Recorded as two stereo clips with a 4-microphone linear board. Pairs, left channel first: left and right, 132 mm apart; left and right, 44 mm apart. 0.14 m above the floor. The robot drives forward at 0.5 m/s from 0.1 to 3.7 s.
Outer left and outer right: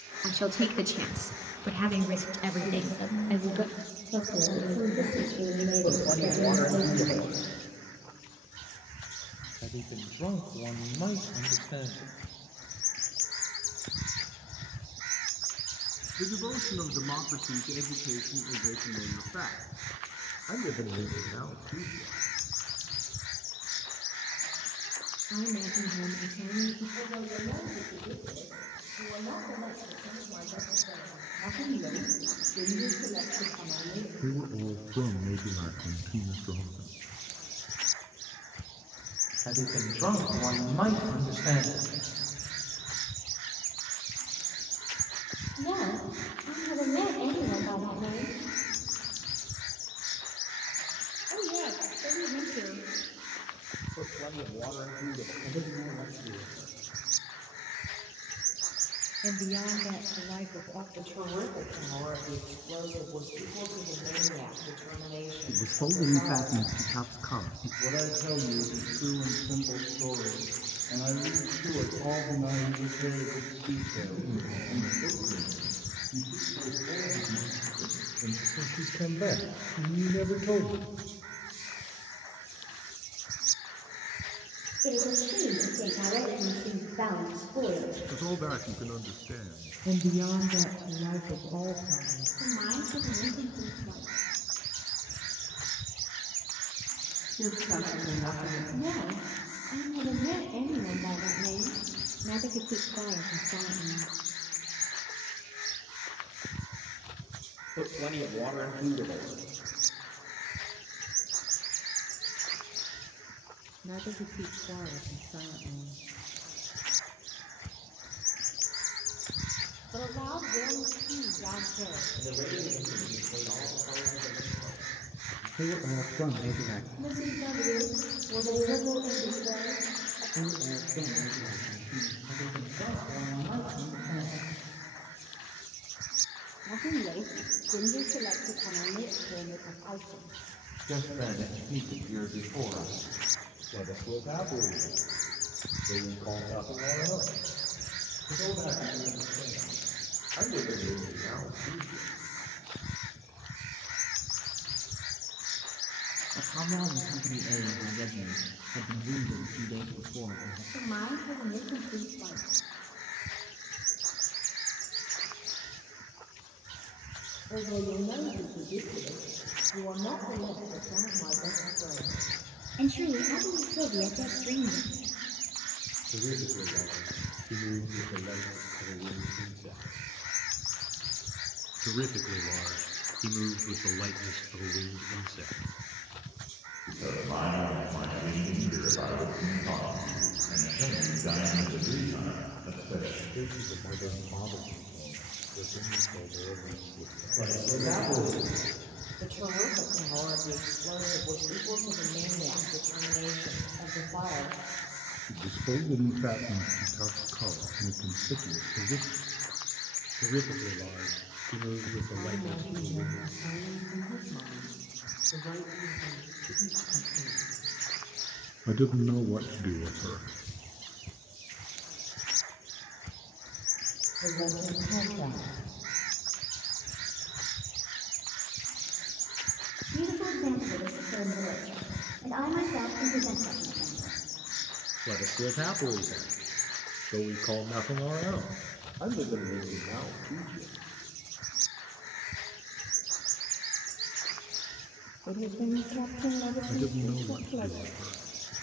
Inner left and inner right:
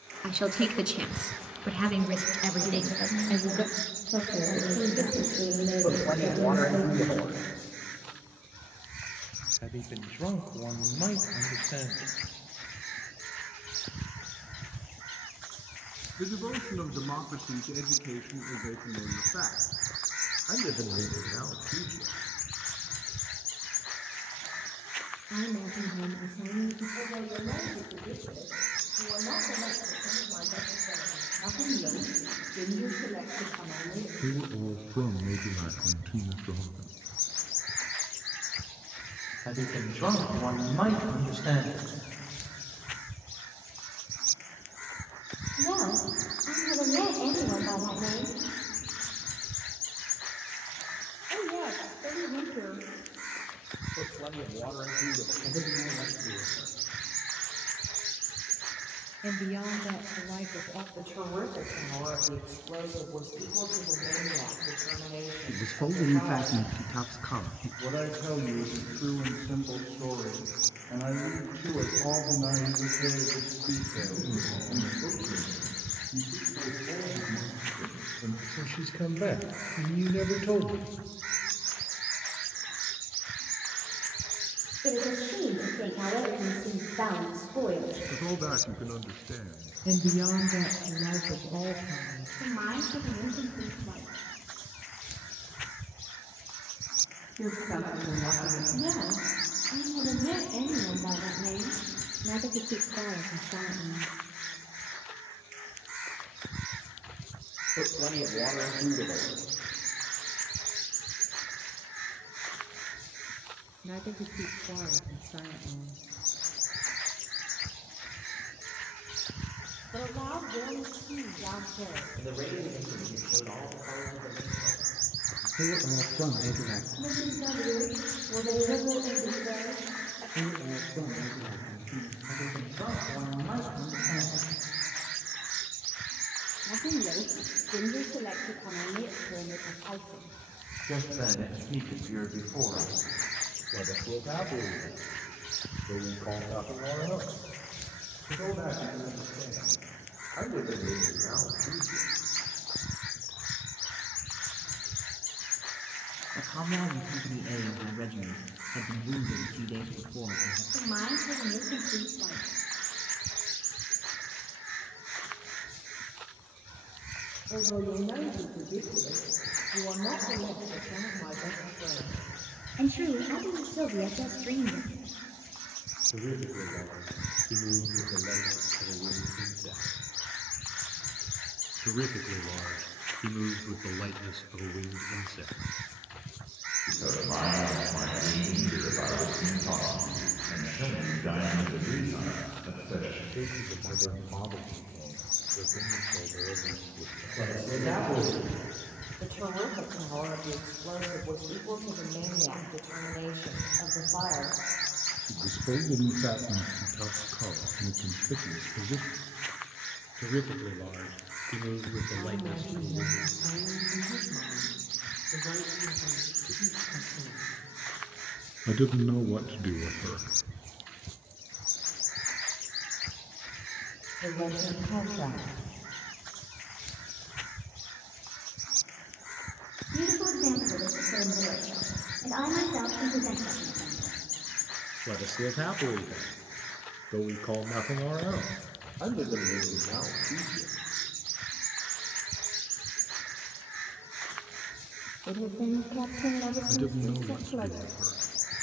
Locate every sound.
0.2 s a woman speaking: 25° right (ahead or behind), 1.3 m; by 3.6 s 15° right (ahead or behind), 2.5 m
2.6 s a woman speaking: 55° left (ahead or behind), 2.5 m
4.1 s a woman speaking: 50° right (ahead or behind), 4.5 m
5.8 s a man speaking: 80° left, 5.5 m
9.6 s a man speaking: 40° left (ahead or behind), 2 m
16.2 s a man speaking: centre (ahead or behind), 1.2 m
20.5 s a man speaking: 30° left (ahead or behind), 1.9 m
25.3 s a woman speaking: 20° left (ahead or behind), 2.5 m
26.9 s a man speaking: 70° right (ahead or behind), 7.5 m
31.4 s a woman speaking: 40° right (ahead or behind), 7.5 m
34.2 s a man speaking: 25° right (ahead or behind), 1.2 m
39.5 s a man speaking: centre (ahead or behind), 7 m
45.6 s a woman speaking: 50° left (ahead or behind), 6 m
51.3 s a woman speaking: 70° right (ahead or behind), 4 m
54.0 s a man speaking: 25° left (ahead or behind), 4 m
55.4 s a man speaking: 65° right (ahead or behind), 5.5 m
59.2 s a woman speaking: 15° right (ahead or behind), 2.5 m
61.0 s a woman speaking: 50° right (ahead or behind), 6 m
65.5 s a man speaking: 20° left (ahead or behind), 1.1 m
67.8 s a man speaking: 50° right (ahead or behind), 6 m
73.9 s a man speaking: 80° right, 8 m
78.5 s a man speaking: 25° left (ahead or behind), 2.5 m
84.8 s a woman speaking: 70° right (ahead or behind), 6.5 m
88.1 s a man speaking: 5° right (ahead or behind), 1.2 m
89.8 s a woman speaking: 40° right (ahead or behind), 1.9 m
92.4 s a woman speaking: 75° right (ahead or behind), 5 m
97.4 s a woman speaking: centre (ahead or behind), 7.5 m
98.7 s a woman speaking: 20° right (ahead or behind), 4 m
102.2 s a woman speaking: 60° right (ahead or behind), 2.5 m
107.8 s a man speaking: 50° right (ahead or behind), 3.5 m
113.8 s a woman speaking: 25° right (ahead or behind), 2 m
119.9 s a woman speaking: 10° left (ahead or behind), 4.5 m
122.2 s a man speaking: 75° right (ahead or behind), 7.5 m
125.6 s a man speaking: 5° left (ahead or behind), 2.5 m
127.0 s a woman speaking: 25° right (ahead or behind), 8.5 m
130.3 s a man speaking: 60° right (ahead or behind), 4.5 m
132.3 s a man speaking: 80° right, 8 m
136.7 s a woman speaking: 25° left (ahead or behind), 3 m
140.9 s a man speaking: 30° right (ahead or behind), 5.5 m
143.7 s a man speaking: 40° left (ahead or behind), 4.5 m
148.3 s a man speaking: 60° right (ahead or behind), 7.5 m
150.4 s a man speaking: 30° right (ahead or behind), 7 m
156.3 s a man speaking: 30° right (ahead or behind), 1.9 m
160.7 s a woman speaking: 25° left (ahead or behind), 4.5 m
167.5 s a man speaking: 25° left (ahead or behind), 5.5 m
172.8 s a woman speaking: 60° right (ahead or behind), 2.5 m
176.1 s a man speaking: 45° right (ahead or behind), 3 m
181.8 s a man speaking: centre (ahead or behind), 1.2 m
186.9 s a man speaking: 35° right (ahead or behind), 10 m
193.2 s a man speaking: 65° left (ahead or behind), 5.5 m
197.4 s a man speaking: 40° right (ahead or behind), 9 m
199.2 s a woman speaking: 70° right (ahead or behind), 5.5 m
205.3 s a man speaking: 10° right (ahead or behind), 1.8 m
210.2 s a man speaking: 15° right (ahead or behind), 2 m
212.2 s a woman speaking: 15° left (ahead or behind), 7 m
218.7 s a man speaking: 20° right (ahead or behind), 1.4 m
224.2 s a woman speaking: 65° left (ahead or behind), 5 m
229.9 s a woman speaking: 30° right (ahead or behind), 7.5 m
235.1 s a man speaking: centre (ahead or behind), 1.4 m
239.0 s a man speaking: 45° right (ahead or behind), 3.5 m
245.3 s a woman speaking: 70° left (ahead or behind), 4 m
246.7 s a man speaking: 10° right (ahead or behind), 1.3 m